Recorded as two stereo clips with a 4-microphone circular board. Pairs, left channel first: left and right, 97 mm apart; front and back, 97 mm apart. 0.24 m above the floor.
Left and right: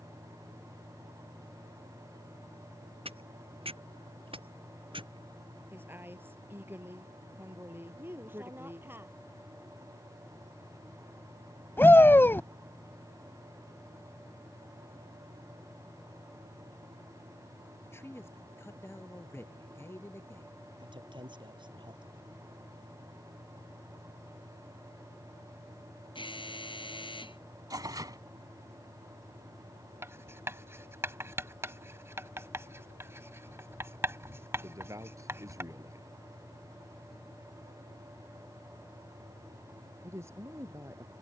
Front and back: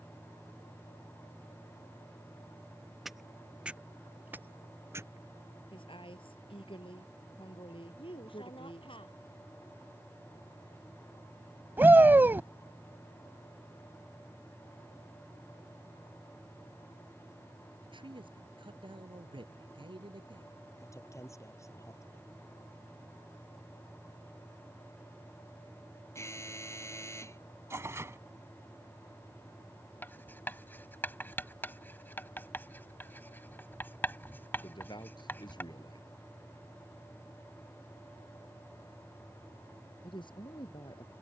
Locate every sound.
3.0 s footsteps: 90° right; by 5.6 s 120° right
5.7 s a woman speaking: 25° right
8.0 s a woman speaking: 25° right
11.8 s a shout: 130° left
17.8 s a man speaking: 155° left
20.8 s a man speaking: 55° right
26.1 s an alarm: 60° left
27.7 s tearing paper: 125° right
30.0 s writing: 50° right
34.6 s a man speaking: 35° right
40.0 s a woman speaking: 30° right